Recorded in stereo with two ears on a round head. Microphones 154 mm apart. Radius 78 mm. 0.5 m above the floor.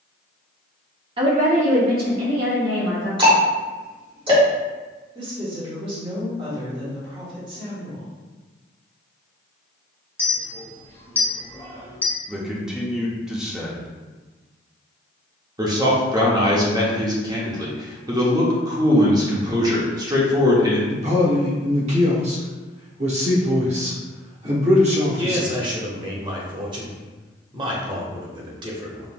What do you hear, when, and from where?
1.2 s a woman speaking: 30° right (ahead or behind), 0.9 m; by 3.1 s 70° right (ahead or behind), 2.5 m
3.2 s ticking: 30° right (ahead or behind), 1.7 m
5.2 s a woman speaking: 30° right (ahead or behind), 1.3 m
10.2 s a clink: 10° left (ahead or behind), 1.2 m
12.3 s a man speaking: 5° right (ahead or behind), 0.8 m
15.6 s a man speaking: 25° right (ahead or behind), 0.9 m
20.9 s a man speaking: 40° right (ahead or behind), 1.0 m
25.2 s a man speaking: 25° right (ahead or behind), 0.9 m